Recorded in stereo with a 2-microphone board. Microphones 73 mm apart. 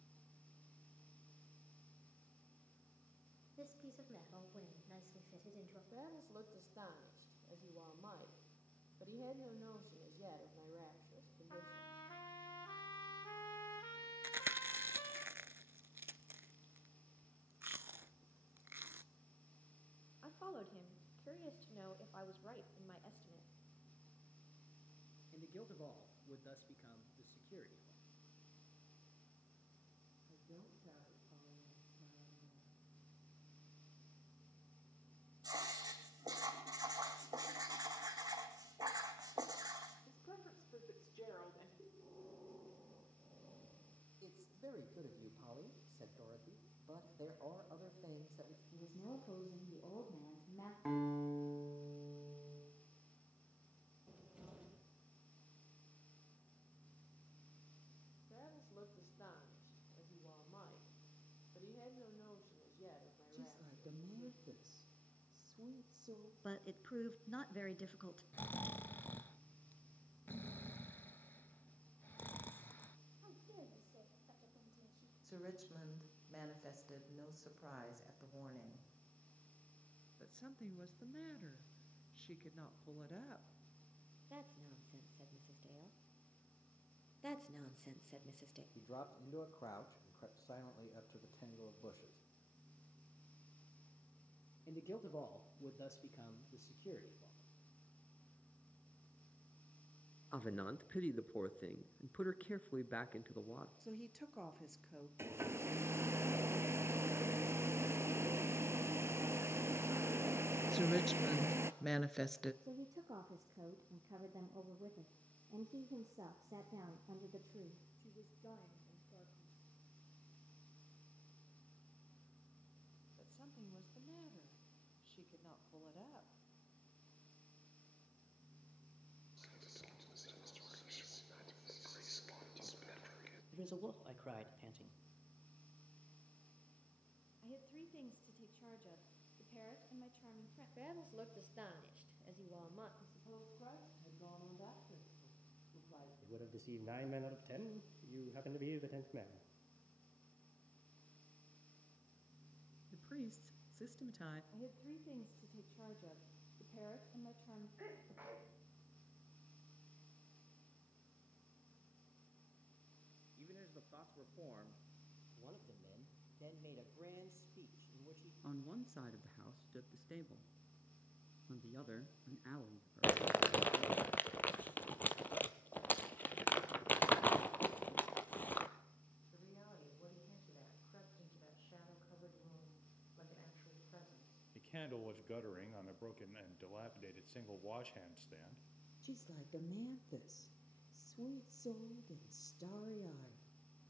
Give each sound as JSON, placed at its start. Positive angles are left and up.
{"t": 3.6, "sound": "a woman speaking", "side_deg": -10, "distance_m": 5.5}
{"t": 5.9, "sound": "a woman speaking", "side_deg": -45, "distance_m": 4.0}
{"t": 11.5, "sound": "a trumpet", "side_deg": 65, "distance_m": 3.5}
{"t": 14.2, "sound": "chewing", "side_deg": -35, "distance_m": 0.6}
{"t": 20.2, "sound": "a woman speaking", "side_deg": 20, "distance_m": 3.5}
{"t": 25.3, "sound": "a man speaking", "side_deg": 30, "distance_m": 1.8}
{"t": 30.3, "sound": "a woman speaking", "side_deg": -75, "distance_m": 6.0}
{"t": 35.4, "sound": "writing", "side_deg": -65, "distance_m": 4.5}
{"t": 40.1, "sound": "a woman speaking", "side_deg": 75, "distance_m": 7.5}
{"t": 41.8, "sound": "breathing", "side_deg": -5, "distance_m": 9.5}
{"t": 44.2, "sound": "a man speaking", "side_deg": -55, "distance_m": 4.0}
{"t": 48.7, "sound": "a woman speaking", "side_deg": 45, "distance_m": 4.5}
{"t": 50.9, "sound": "a guitar", "side_deg": 5, "distance_m": 7.0}
{"t": 54.1, "sound": "a cupboard door", "side_deg": -15, "distance_m": 3.5}
{"t": 58.3, "sound": "a woman speaking", "side_deg": 35, "distance_m": 4.0}
{"t": 63.3, "sound": "a woman speaking", "side_deg": -75, "distance_m": 4.0}
{"t": 66.4, "sound": "a woman speaking", "side_deg": 15, "distance_m": 1.2}
{"t": 68.3, "sound": "snoring", "side_deg": 30, "distance_m": 0.6}
{"t": 73.2, "sound": "a woman speaking", "side_deg": -70, "distance_m": 6.0}
{"t": 75.2, "sound": "a woman speaking", "side_deg": 0, "distance_m": 6.0}
{"t": 80.2, "sound": "a woman speaking", "side_deg": 15, "distance_m": 1.4}
{"t": 84.3, "sound": "a woman speaking", "side_deg": -25, "distance_m": 2.0}
{"t": 87.2, "sound": "a woman speaking", "side_deg": 5, "distance_m": 2.0}
{"t": 88.8, "sound": "a man speaking", "side_deg": 60, "distance_m": 2.5}
{"t": 94.7, "sound": "a man speaking", "side_deg": 40, "distance_m": 2.0}
{"t": 100.3, "sound": "a man speaking", "side_deg": 20, "distance_m": 1.1}
{"t": 103.8, "sound": "a woman speaking", "side_deg": 5, "distance_m": 2.0}
{"t": 105.2, "sound": "a hair dryer", "side_deg": -40, "distance_m": 1.0}
{"t": 110.7, "sound": "a woman speaking", "side_deg": 5, "distance_m": 1.3}
{"t": 112.6, "sound": "a woman speaking", "side_deg": -55, "distance_m": 2.0}
{"t": 118.0, "sound": "a woman speaking", "side_deg": 40, "distance_m": 2.5}
{"t": 123.2, "sound": "a woman speaking", "side_deg": 15, "distance_m": 3.0}
{"t": 129.4, "sound": "whispering", "side_deg": 0, "distance_m": 1.4}
{"t": 133.5, "sound": "a man speaking", "side_deg": -15, "distance_m": 3.0}
{"t": 137.4, "sound": "a woman speaking", "side_deg": 20, "distance_m": 2.5}
{"t": 140.8, "sound": "a woman speaking", "side_deg": -20, "distance_m": 2.5}
{"t": 143.0, "sound": "a woman speaking", "side_deg": 75, "distance_m": 5.5}
{"t": 146.2, "sound": "a man speaking", "side_deg": -45, "distance_m": 1.9}
{"t": 152.9, "sound": "a woman speaking", "side_deg": 0, "distance_m": 1.6}
{"t": 154.5, "sound": "a woman speaking", "side_deg": 25, "distance_m": 2.5}
{"t": 157.8, "sound": "a sneeze", "side_deg": -25, "distance_m": 6.0}
{"t": 163.4, "sound": "a man speaking", "side_deg": -35, "distance_m": 1.3}
{"t": 165.4, "sound": "a man speaking", "side_deg": -40, "distance_m": 3.5}
{"t": 168.4, "sound": "a man speaking", "side_deg": -10, "distance_m": 1.3}
{"t": 173.0, "sound": "crumpling", "side_deg": 25, "distance_m": 1.0}
{"t": 179.3, "sound": "a woman speaking", "side_deg": 55, "distance_m": 10.0}
{"t": 184.6, "sound": "a man speaking", "side_deg": 15, "distance_m": 1.7}
{"t": 189.0, "sound": "a woman speaking", "side_deg": 60, "distance_m": 2.0}